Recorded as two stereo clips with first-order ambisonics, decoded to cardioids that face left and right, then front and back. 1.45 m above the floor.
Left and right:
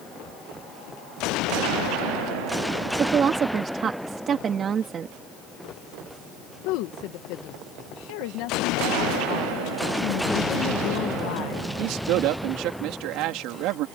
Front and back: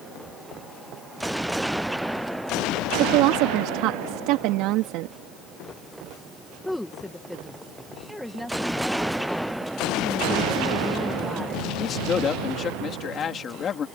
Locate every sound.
3.0 s a woman speaking: 155° right
6.7 s a woman speaking: 85° left
11.8 s a man speaking: 60° right